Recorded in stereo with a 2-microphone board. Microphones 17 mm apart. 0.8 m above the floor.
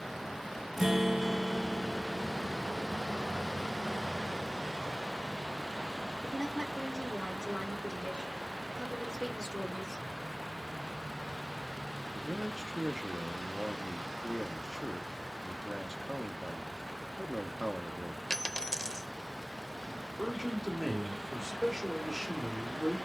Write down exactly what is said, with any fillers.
He left my crimson wine to line the pretty dish, covered with sweetened strawberries. Large treasure in long green shirt and brass calling card. I'd no collar again. Urgent demand for special machinery weight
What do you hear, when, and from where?
0.8 s a guitar: 20° right (ahead or behind), 1.0 m
6.2 s a woman speaking: 65° left (ahead or behind), 2 m
12.1 s a man speaking: 30° left (ahead or behind), 1.0 m
18.3 s a dropped coin: 40° left (ahead or behind), 0.7 m
19.9 s a man speaking: 30° left (ahead or behind), 2 m